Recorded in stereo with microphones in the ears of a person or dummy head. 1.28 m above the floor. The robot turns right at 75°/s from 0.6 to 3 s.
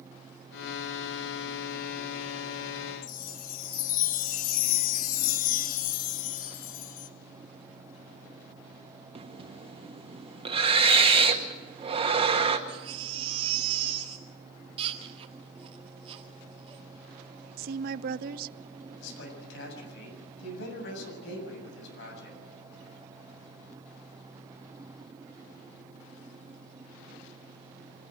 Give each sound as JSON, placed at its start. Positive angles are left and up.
{"t": 3.0, "sound": "a chime", "side_deg": 45, "distance_m": 1.2}
{"t": 9.2, "sound": "breathing", "side_deg": -30, "distance_m": 1.3}
{"t": 12.7, "sound": "a baby crying", "side_deg": -30, "distance_m": 1.7}
{"t": 17.6, "sound": "a woman speaking", "side_deg": -50, "distance_m": 0.7}
{"t": 19.0, "sound": "a man speaking", "side_deg": 70, "distance_m": 7.0}